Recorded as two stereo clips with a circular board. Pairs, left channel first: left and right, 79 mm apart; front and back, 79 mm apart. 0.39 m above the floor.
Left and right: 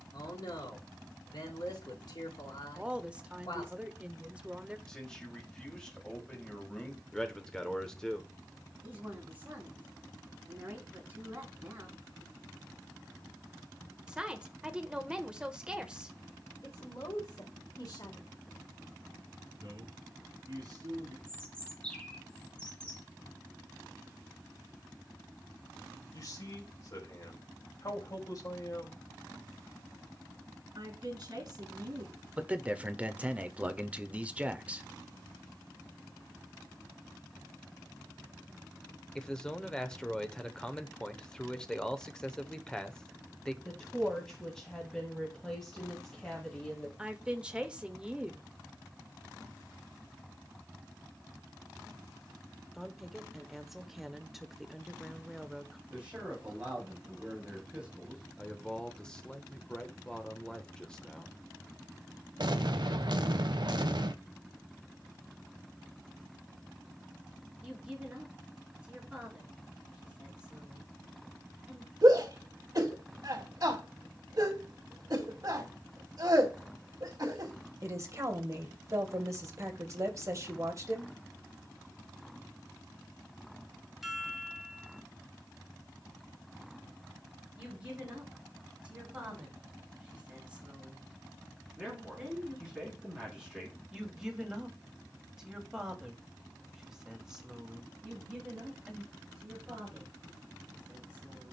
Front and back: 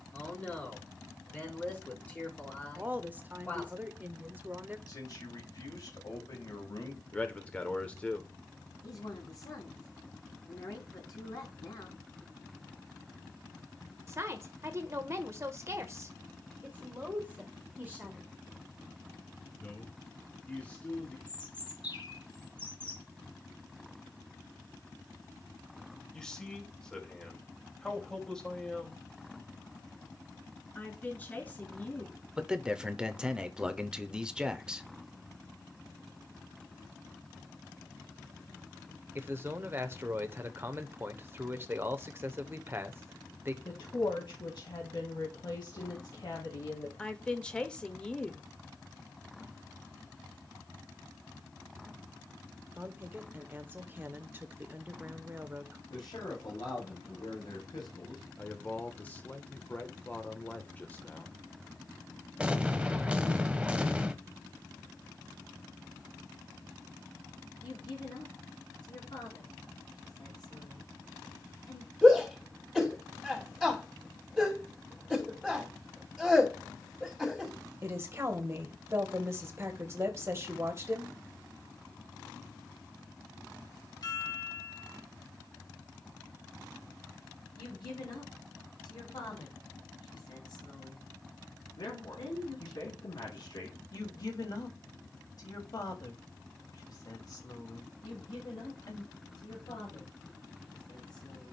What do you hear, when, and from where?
0.1 s a man speaking: 70° left, 4 m
2.8 s a woman speaking: 150° right, 0.8 m
4.9 s a man speaking: 10° left, 2.5 m
7.1 s a man speaking: 25° left, 1.0 m
8.8 s a woman speaking: 30° right, 4 m
14.1 s a woman speaking: 160° right, 1.2 m
16.6 s a woman speaking: 115° left, 3.5 m
19.6 s a man speaking: 65° right, 4 m
21.3 s a bird: 10° left, 2.5 m
26.1 s a man speaking: 80° left, 2 m
30.8 s a woman speaking: 65° right, 4 m
32.4 s a man speaking: 120° right, 0.8 m
39.1 s a man speaking: 160° left, 1.0 m
43.6 s a woman speaking: 5° left, 2.5 m
47.0 s a woman speaking: 45° right, 0.9 m
52.7 s a woman speaking: 175° right, 1.0 m
55.9 s a man speaking: 20° right, 6.5 m
58.4 s a man speaking: 25° left, 1.2 m
62.4 s an explosion: 105° right, 0.7 m
67.6 s a woman speaking: 15° right, 4.5 m
72.0 s a shout: 85° right, 2 m
77.8 s a woman speaking: 130° right, 1.7 m
84.0 s a chime: 5° right, 1.7 m
87.6 s a woman speaking: 15° right, 7.5 m
91.8 s a man speaking: 15° right, 4 m
93.9 s a woman speaking: 10° right, 2.5 m
98.0 s a woman speaking: 20° right, 8 m